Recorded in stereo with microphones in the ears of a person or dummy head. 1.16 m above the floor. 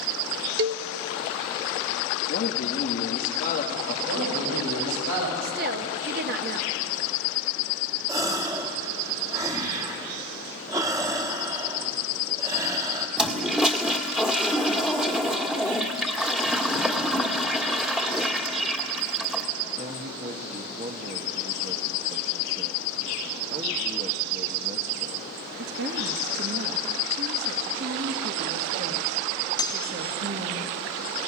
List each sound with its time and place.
0.6 s a cowbell: 60° right (ahead or behind), 0.9 m
2.3 s a man speaking: 35° left (ahead or behind), 2.5 m
4.0 s a man speaking: 80° right, 6 m
5.4 s a woman speaking: 55° right (ahead or behind), 2 m
8.1 s a gasp: 20° right (ahead or behind), 1.7 m
13.2 s a toilet flushing: centre (ahead or behind), 1.7 m
19.8 s a man speaking: 40° right (ahead or behind), 1.4 m
25.6 s a woman speaking: 65° right (ahead or behind), 1.6 m
29.6 s cutlery clinking: 15° left (ahead or behind), 0.6 m